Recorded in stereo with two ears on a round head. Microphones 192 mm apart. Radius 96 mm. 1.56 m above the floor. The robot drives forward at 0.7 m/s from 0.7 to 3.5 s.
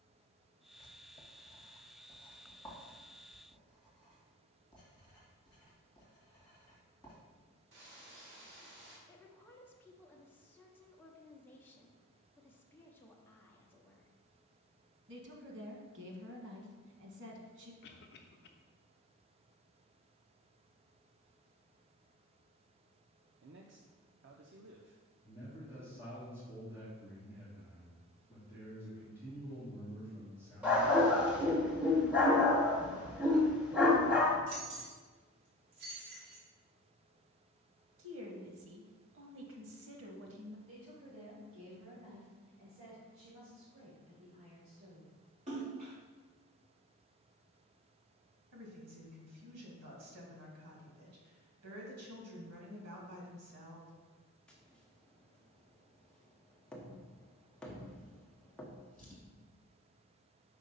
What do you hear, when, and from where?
0.8 s writing: 20° left (ahead or behind), 0.7 m; by 7.2 s 5° left (ahead or behind), 2.5 m
7.7 s frying: 55° right (ahead or behind), 1.9 m
9.1 s a woman speaking: 10° left (ahead or behind), 0.8 m
15.1 s a woman speaking: 55° right (ahead or behind), 1.2 m
17.8 s a cough: 50° left (ahead or behind), 0.6 m
23.4 s a man speaking: 60° right (ahead or behind), 0.5 m
25.2 s a man speaking: 15° right (ahead or behind), 1.8 m
30.6 s a dog barking: 5° right (ahead or behind), 1.3 m
34.5 s keys jangling: 65° right (ahead or behind), 3 m
38.0 s a woman speaking: 60° right (ahead or behind), 1.0 m
40.7 s a woman speaking: 70° right (ahead or behind), 2 m
45.5 s a splash: 35° right (ahead or behind), 3 m
48.5 s a woman speaking: 85° right, 2 m
54.5 s tapping: 5° left (ahead or behind), 1.0 m
57.7 s a drawer: 5° left (ahead or behind), 1.8 m